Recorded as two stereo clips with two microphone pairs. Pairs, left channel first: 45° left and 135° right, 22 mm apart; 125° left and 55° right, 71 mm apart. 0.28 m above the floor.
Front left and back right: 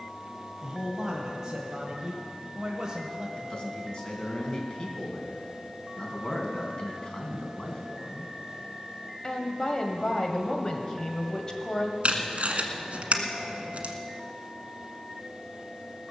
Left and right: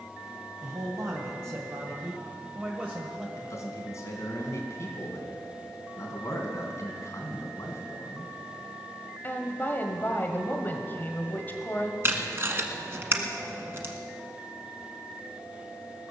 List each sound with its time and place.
0.6 s a man speaking: 65° right, 2.5 m; by 3.3 s 110° right, 1.6 m
3.4 s a man speaking: 85° left, 3 m
9.2 s a woman speaking: 80° left, 1.3 m
12.0 s tape being pulled: 110° right, 1.4 m